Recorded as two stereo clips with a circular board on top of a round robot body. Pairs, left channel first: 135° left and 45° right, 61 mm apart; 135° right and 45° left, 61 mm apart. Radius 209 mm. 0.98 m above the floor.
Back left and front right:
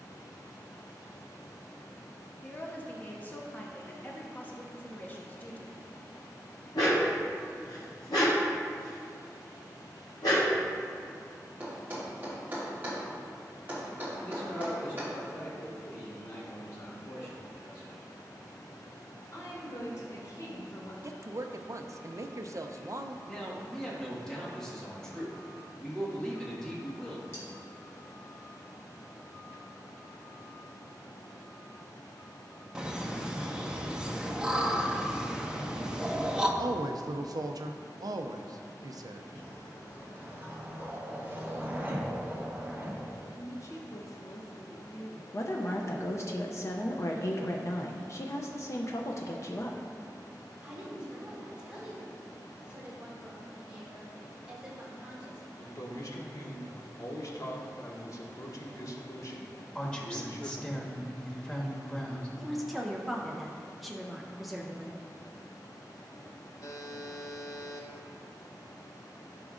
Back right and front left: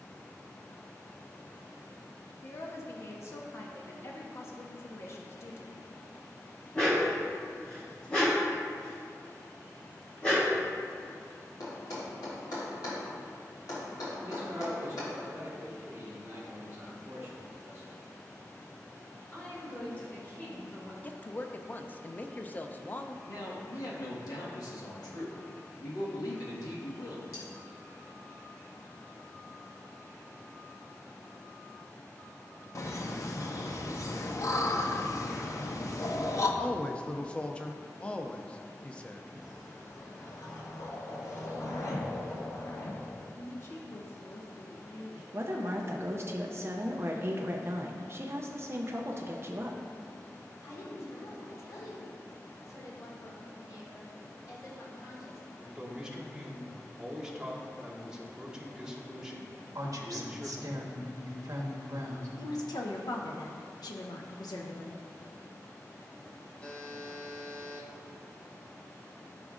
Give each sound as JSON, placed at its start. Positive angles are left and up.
{"t": 2.4, "sound": "a woman speaking", "azimuth_deg": -170, "distance_m": 1.0}
{"t": 6.8, "sound": "a dog barking", "azimuth_deg": 155, "distance_m": 0.6}
{"t": 11.6, "sound": "a thud", "azimuth_deg": -110, "distance_m": 1.0}
{"t": 14.2, "sound": "a man speaking", "azimuth_deg": 100, "distance_m": 2.0}
{"t": 19.3, "sound": "a woman speaking", "azimuth_deg": 165, "distance_m": 2.5}
{"t": 21.0, "sound": "a woman speaking", "azimuth_deg": -75, "distance_m": 0.6}
{"t": 23.2, "sound": "a man speaking", "azimuth_deg": -145, "distance_m": 1.6}
{"t": 27.3, "sound": "cutlery clinking", "azimuth_deg": -175, "distance_m": 1.2}
{"t": 32.8, "sound": "laughter", "azimuth_deg": -120, "distance_m": 1.1}
{"t": 36.6, "sound": "a man speaking", "azimuth_deg": -65, "distance_m": 0.5}
{"t": 39.3, "sound": "a whoosh", "azimuth_deg": -105, "distance_m": 1.1}
{"t": 43.4, "sound": "a woman speaking", "azimuth_deg": 175, "distance_m": 0.9}
{"t": 45.3, "sound": "a woman speaking", "azimuth_deg": 90, "distance_m": 0.6}
{"t": 50.6, "sound": "a woman speaking", "azimuth_deg": -120, "distance_m": 2.0}
{"t": 55.6, "sound": "a man speaking", "azimuth_deg": 120, "distance_m": 1.5}
{"t": 59.8, "sound": "a woman speaking", "azimuth_deg": 60, "distance_m": 1.3}
{"t": 62.4, "sound": "a woman speaking", "azimuth_deg": -135, "distance_m": 0.9}
{"t": 66.6, "sound": "a buzzer", "azimuth_deg": 155, "distance_m": 1.5}